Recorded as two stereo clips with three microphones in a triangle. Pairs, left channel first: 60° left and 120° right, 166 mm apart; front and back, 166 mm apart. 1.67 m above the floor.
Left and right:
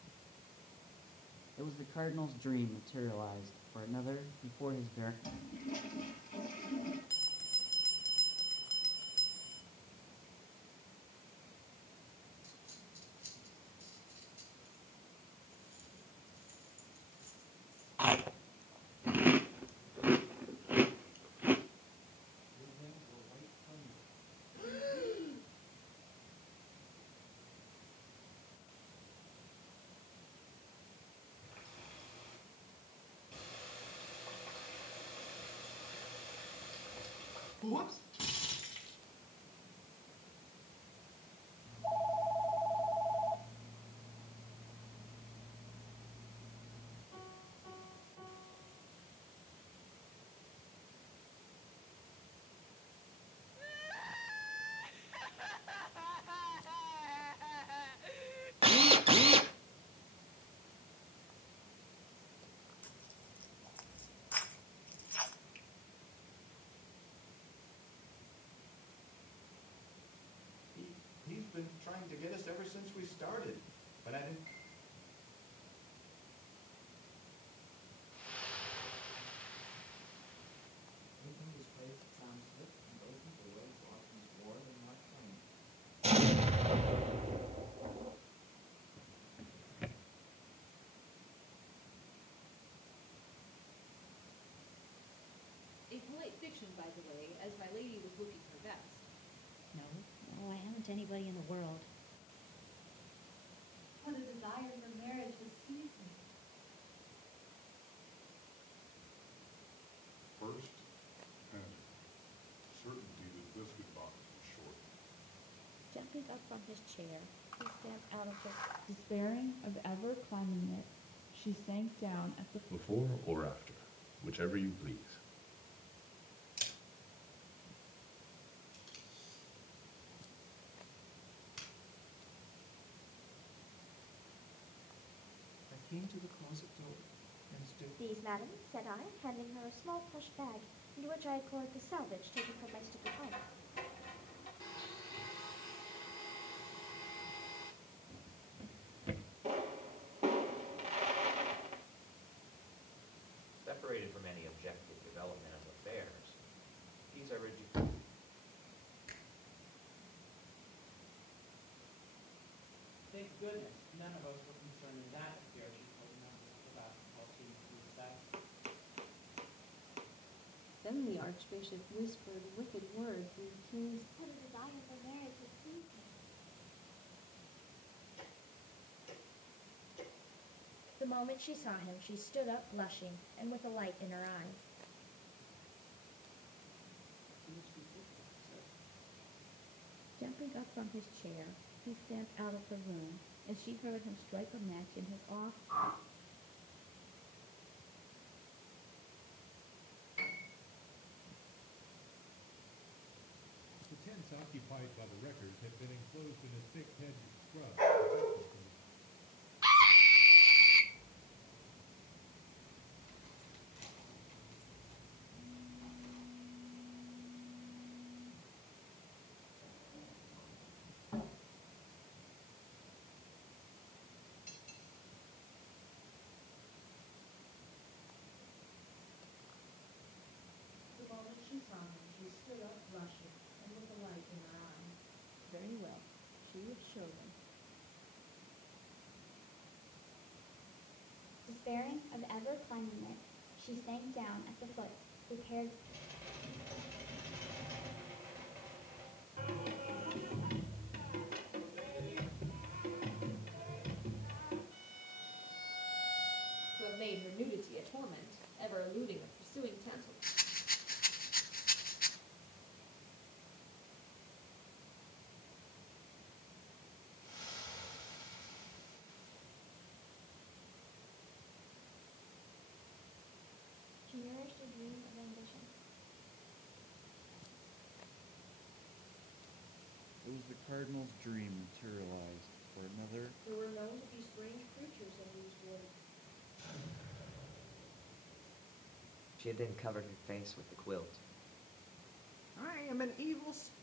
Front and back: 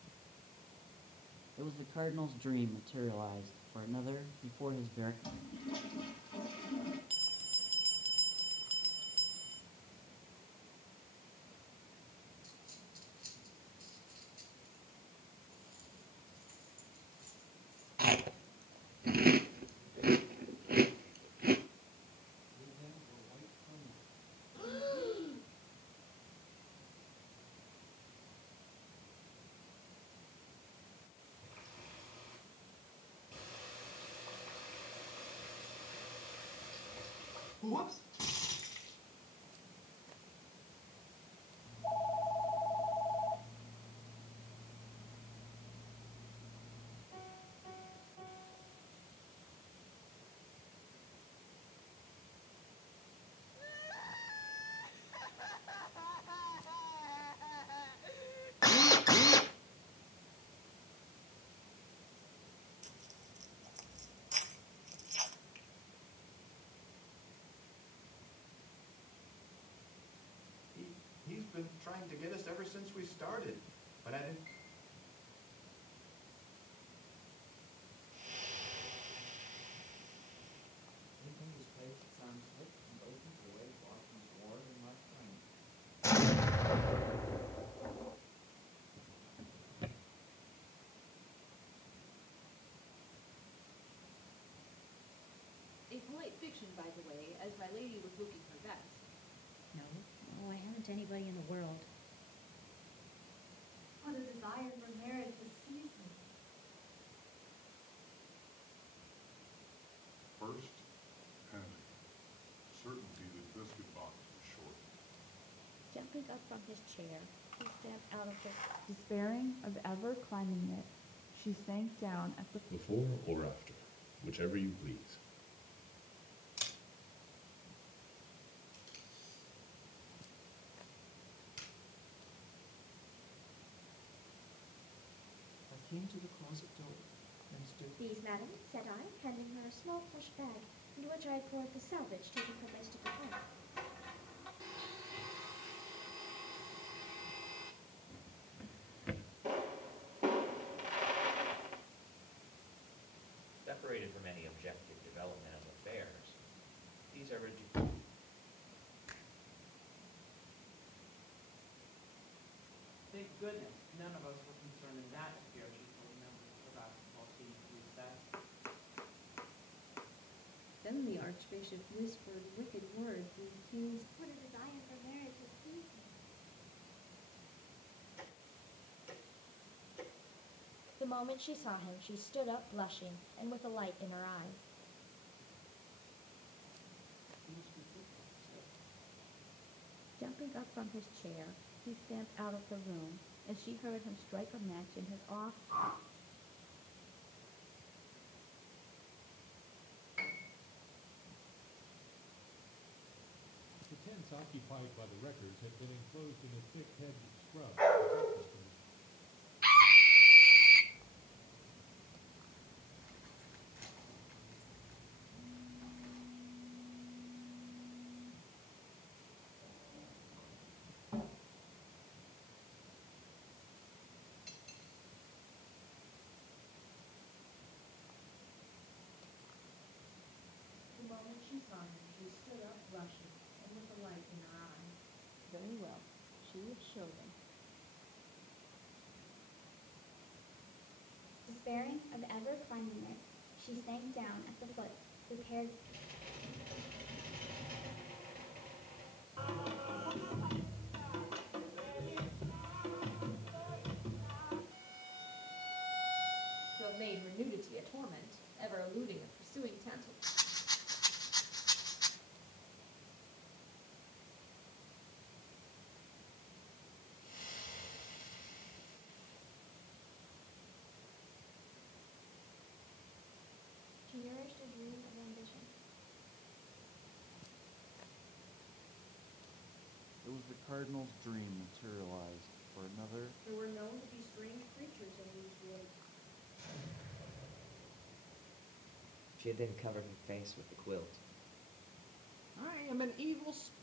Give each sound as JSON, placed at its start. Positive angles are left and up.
{"t": 1.6, "sound": "a man speaking", "azimuth_deg": 120, "distance_m": 0.7}
{"t": 5.2, "sound": "a toilet flushing", "azimuth_deg": 50, "distance_m": 3.0}
{"t": 7.1, "sound": "a bell", "azimuth_deg": 125, "distance_m": 0.8}
{"t": 12.4, "sound": "a dropped coin", "azimuth_deg": 165, "distance_m": 4.0}
{"t": 18.0, "sound": "chewing", "azimuth_deg": 165, "distance_m": 0.5}
{"t": 22.5, "sound": "a man speaking", "azimuth_deg": 130, "distance_m": 6.5}
{"t": 24.6, "sound": "breathing", "azimuth_deg": 55, "distance_m": 0.6}
{"t": 31.4, "sound": "a running tap", "azimuth_deg": 145, "distance_m": 9.0}
{"t": 37.6, "sound": "breaking glass", "azimuth_deg": 50, "distance_m": 1.9}
{"t": 41.6, "sound": "a phone ringing", "azimuth_deg": -50, "distance_m": 0.9}
{"t": 47.1, "sound": "a piano", "azimuth_deg": 130, "distance_m": 8.0}
{"t": 53.6, "sound": "crying", "azimuth_deg": -35, "distance_m": 0.5}
{"t": 58.6, "sound": "a drill", "azimuth_deg": -65, "distance_m": 0.8}
{"t": 62.8, "sound": "tearing paper", "azimuth_deg": 140, "distance_m": 0.7}
{"t": 65.5, "sound": "a finger snap", "azimuth_deg": -110, "distance_m": 1.9}
{"t": 70.8, "sound": "a man speaking", "azimuth_deg": 95, "distance_m": 5.0}
{"t": 74.5, "sound": "a piano", "azimuth_deg": 120, "distance_m": 9.0}
{"t": 78.1, "sound": "a splash", "azimuth_deg": 140, "distance_m": 0.7}
{"t": 81.2, "sound": "a man speaking", "azimuth_deg": 120, "distance_m": 6.5}
{"t": 86.0, "sound": "an explosion", "azimuth_deg": -70, "distance_m": 0.7}
{"t": 89.0, "sound": "a drawer", "azimuth_deg": 155, "distance_m": 0.8}
{"t": 95.9, "sound": "a woman speaking", "azimuth_deg": 80, "distance_m": 3.5}
{"t": 99.7, "sound": "a woman speaking", "azimuth_deg": 20, "distance_m": 0.7}
{"t": 104.0, "sound": "a woman speaking", "azimuth_deg": 105, "distance_m": 8.0}
{"t": 110.4, "sound": "a man speaking", "azimuth_deg": 90, "distance_m": 3.0}
{"t": 115.9, "sound": "a woman speaking", "azimuth_deg": -155, "distance_m": 0.8}
{"t": 117.5, "sound": "a zipper", "azimuth_deg": 5, "distance_m": 1.9}
{"t": 118.9, "sound": "a woman speaking", "azimuth_deg": 70, "distance_m": 0.8}
{"t": 122.7, "sound": "a man speaking", "azimuth_deg": -20, "distance_m": 1.3}
{"t": 126.6, "sound": "a camera shutter", "azimuth_deg": -105, "distance_m": 1.7}
{"t": 128.7, "sound": "tape being pulled", "azimuth_deg": 150, "distance_m": 6.5}
{"t": 135.7, "sound": "a man speaking", "azimuth_deg": 60, "distance_m": 1.9}
{"t": 138.0, "sound": "a woman speaking", "azimuth_deg": 165, "distance_m": 1.6}
{"t": 142.4, "sound": "scissors", "azimuth_deg": 85, "distance_m": 3.0}
{"t": 144.6, "sound": "a blender", "azimuth_deg": 120, "distance_m": 1.9}
{"t": 148.1, "sound": "a drawer", "azimuth_deg": -85, "distance_m": 1.3}
{"t": 149.4, "sound": "a pop", "azimuth_deg": -155, "distance_m": 1.9}
{"t": 153.7, "sound": "a man speaking", "azimuth_deg": 170, "distance_m": 3.0}
{"t": 157.7, "sound": "a thud", "azimuth_deg": -65, "distance_m": 1.3}
{"t": 159.1, "sound": "a finger snap", "azimuth_deg": -110, "distance_m": 2.0}
{"t": 163.1, "sound": "a woman speaking", "azimuth_deg": 95, "distance_m": 3.5}
{"t": 168.3, "sound": "chopping", "azimuth_deg": -75, "distance_m": 0.5}
{"t": 170.8, "sound": "a woman speaking", "azimuth_deg": 0, "distance_m": 1.2}
{"t": 174.2, "sound": "a woman speaking", "azimuth_deg": 5, "distance_m": 1.4}
{"t": 178.2, "sound": "ticking", "azimuth_deg": 105, "distance_m": 3.5}
{"t": 181.0, "sound": "a woman speaking", "azimuth_deg": 50, "distance_m": 1.1}
{"t": 187.4, "sound": "a man speaking", "azimuth_deg": 140, "distance_m": 4.5}
{"t": 190.2, "sound": "a woman speaking", "azimuth_deg": -100, "distance_m": 0.8}
{"t": 195.7, "sound": "a whoosh", "azimuth_deg": 135, "distance_m": 8.0}
{"t": 200.2, "sound": "a piano", "azimuth_deg": 105, "distance_m": 6.5}
{"t": 203.9, "sound": "a man speaking", "azimuth_deg": 55, "distance_m": 1.0}
{"t": 207.8, "sound": "a dog barking", "azimuth_deg": 80, "distance_m": 3.0}
{"t": 209.6, "sound": "a scream", "azimuth_deg": 175, "distance_m": 1.7}
{"t": 210.9, "sound": "crumpling", "azimuth_deg": 105, "distance_m": 7.5}
{"t": 215.3, "sound": "a phone buzzing", "azimuth_deg": 140, "distance_m": 6.0}
{"t": 219.6, "sound": "a sliding door", "azimuth_deg": 120, "distance_m": 3.5}
{"t": 224.5, "sound": "cutlery clinking", "azimuth_deg": 90, "distance_m": 4.5}
{"t": 231.0, "sound": "a woman speaking", "azimuth_deg": 125, "distance_m": 9.0}
{"t": 235.5, "sound": "a woman speaking", "azimuth_deg": -125, "distance_m": 1.1}
{"t": 241.5, "sound": "a woman speaking", "azimuth_deg": 25, "distance_m": 2.5}
{"t": 245.8, "sound": "dishes clattering", "azimuth_deg": 165, "distance_m": 4.0}
{"t": 249.4, "sound": "singing", "azimuth_deg": -135, "distance_m": 2.5}
{"t": 254.7, "sound": "a violin", "azimuth_deg": 120, "distance_m": 3.0}
{"t": 256.8, "sound": "a woman speaking", "azimuth_deg": 115, "distance_m": 3.0}
{"t": 260.2, "sound": "a rattle", "azimuth_deg": 65, "distance_m": 0.7}
{"t": 267.2, "sound": "a splash", "azimuth_deg": 0, "distance_m": 1.8}
{"t": 274.1, "sound": "a woman speaking", "azimuth_deg": -160, "distance_m": 2.5}
{"t": 280.2, "sound": "a man speaking", "azimuth_deg": -120, "distance_m": 0.6}
{"t": 283.4, "sound": "a woman speaking", "azimuth_deg": 110, "distance_m": 5.0}
{"t": 286.6, "sound": "an explosion", "azimuth_deg": 105, "distance_m": 7.0}
{"t": 289.4, "sound": "a man speaking", "azimuth_deg": 145, "distance_m": 1.4}
{"t": 292.6, "sound": "a man speaking", "azimuth_deg": 130, "distance_m": 0.9}